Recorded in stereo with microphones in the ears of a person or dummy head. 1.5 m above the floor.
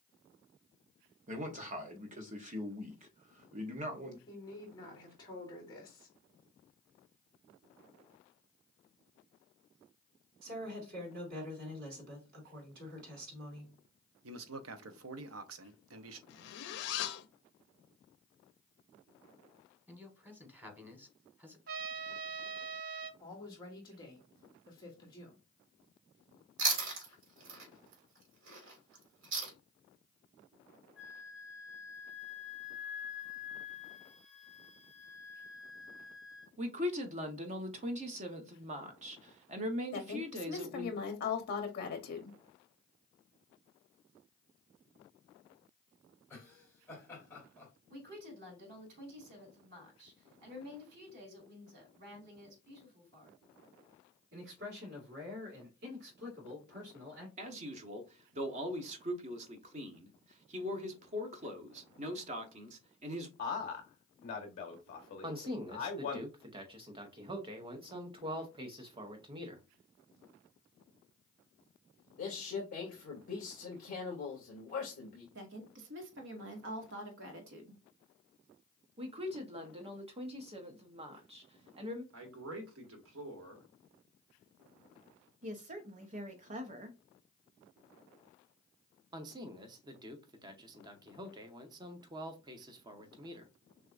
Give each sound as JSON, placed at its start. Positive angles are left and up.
{"t": 1.3, "sound": "a man speaking", "side_deg": -40, "distance_m": 0.8}
{"t": 4.3, "sound": "a woman speaking", "side_deg": 20, "distance_m": 2.0}
{"t": 10.4, "sound": "a woman speaking", "side_deg": -55, "distance_m": 3.0}
{"t": 14.2, "sound": "a man speaking", "side_deg": -75, "distance_m": 0.6}
{"t": 16.3, "sound": "a zipper", "side_deg": 70, "distance_m": 0.5}
{"t": 19.9, "sound": "a man speaking", "side_deg": -10, "distance_m": 1.4}
{"t": 21.7, "sound": "a trumpet", "side_deg": -40, "distance_m": 0.5}
{"t": 23.2, "sound": "a man speaking", "side_deg": 20, "distance_m": 1.9}
{"t": 26.6, "sound": "chewing", "side_deg": -70, "distance_m": 1.9}
{"t": 31.0, "sound": "a flute", "side_deg": -5, "distance_m": 0.9}
{"t": 36.6, "sound": "a woman speaking", "side_deg": -35, "distance_m": 0.9}
{"t": 39.9, "sound": "a woman speaking", "side_deg": 55, "distance_m": 1.1}
{"t": 46.3, "sound": "laughter", "side_deg": 10, "distance_m": 2.5}
{"t": 47.9, "sound": "a woman speaking", "side_deg": -55, "distance_m": 3.0}
{"t": 54.3, "sound": "a man speaking", "side_deg": -55, "distance_m": 1.8}
{"t": 57.4, "sound": "a man speaking", "side_deg": -35, "distance_m": 1.0}
{"t": 63.4, "sound": "a man speaking", "side_deg": 40, "distance_m": 1.2}
{"t": 65.2, "sound": "a man speaking", "side_deg": -30, "distance_m": 0.8}
{"t": 72.2, "sound": "a man speaking", "side_deg": 50, "distance_m": 2.0}
{"t": 75.3, "sound": "a woman speaking", "side_deg": -65, "distance_m": 1.4}
{"t": 79.0, "sound": "a woman speaking", "side_deg": -35, "distance_m": 0.9}
{"t": 82.1, "sound": "a man speaking", "side_deg": -75, "distance_m": 1.5}
{"t": 85.4, "sound": "a woman speaking", "side_deg": -40, "distance_m": 0.8}
{"t": 89.1, "sound": "a man speaking", "side_deg": -20, "distance_m": 0.7}